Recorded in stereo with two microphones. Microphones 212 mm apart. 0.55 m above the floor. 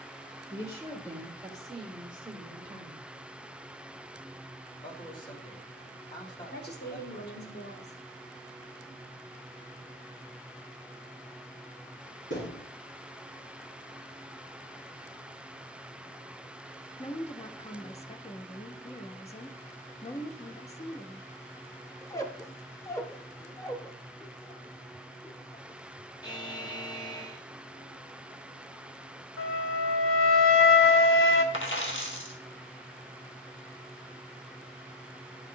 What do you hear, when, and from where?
0.5 s a woman speaking: 20° left (ahead or behind), 2 m; by 3.1 s 25° right (ahead or behind), 2 m
4.8 s a man speaking: 20° left (ahead or behind), 2.5 m
6.5 s a woman speaking: 50° left (ahead or behind), 1.6 m
12.3 s a thud: 60° left (ahead or behind), 3.5 m
17.0 s a woman speaking: 30° left (ahead or behind), 0.8 m
22.0 s a squeak: 15° left (ahead or behind), 0.8 m
26.2 s a buzzer: 20° left (ahead or behind), 1.2 m
29.4 s a flute: 80° left, 0.9 m
31.5 s a dropped coin: 65° left (ahead or behind), 1.1 m